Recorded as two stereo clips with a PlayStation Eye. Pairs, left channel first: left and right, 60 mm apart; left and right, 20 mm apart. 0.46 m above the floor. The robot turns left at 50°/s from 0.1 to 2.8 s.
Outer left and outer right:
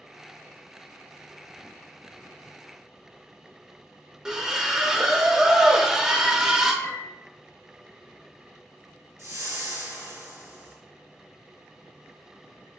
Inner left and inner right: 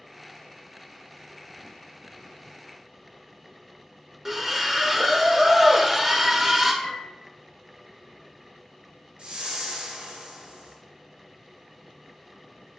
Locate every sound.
4.2 s a splash: 15° right (ahead or behind), 0.7 m
6.8 s a piano: 70° left (ahead or behind), 1.3 m
9.2 s a whoosh: 65° right (ahead or behind), 2.5 m